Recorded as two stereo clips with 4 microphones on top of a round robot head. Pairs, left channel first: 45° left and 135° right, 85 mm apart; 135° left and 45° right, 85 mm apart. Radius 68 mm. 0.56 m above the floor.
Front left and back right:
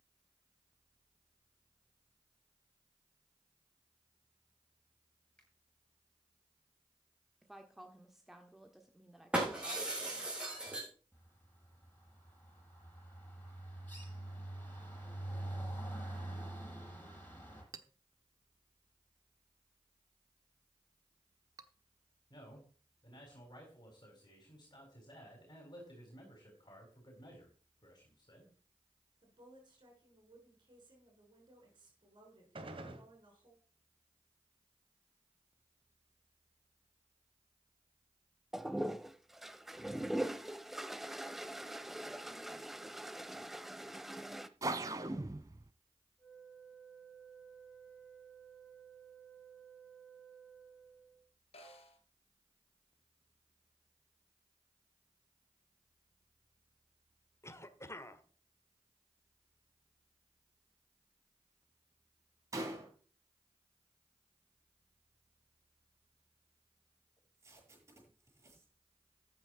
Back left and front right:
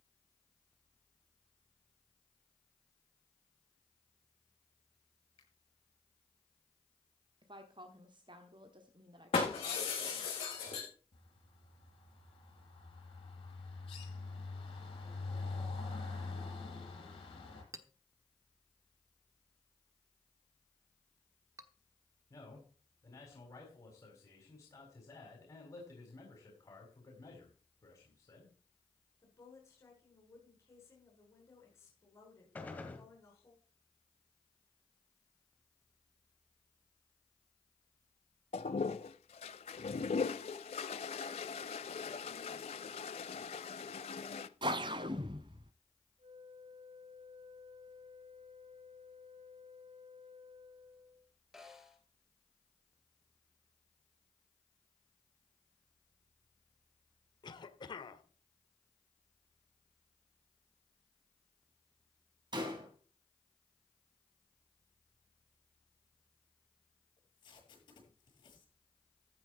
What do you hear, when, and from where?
5.4 s a finger snap: 125° left, 8 m
7.4 s a woman speaking: 50° right, 1.3 m
9.3 s breaking glass: 145° left, 6.5 m
11.1 s a bird: 115° left, 8 m
17.7 s a clink: 95° right, 1.2 m
22.3 s a man speaking: 85° left, 4.5 m
29.2 s a woman speaking: 170° right, 6.5 m
32.5 s a gunshot: 155° right, 2 m
38.5 s a toilet flushing: 140° left, 0.5 m
44.6 s a whoosh: 80° right, 0.7 m
46.2 s a flute: 30° right, 3.5 m
51.5 s a snare drum: 40° left, 3 m
57.4 s a cough: 100° left, 1.6 m
62.5 s a door slam: 80° right, 3.5 m
67.2 s tape being pulled: 170° left, 9.5 m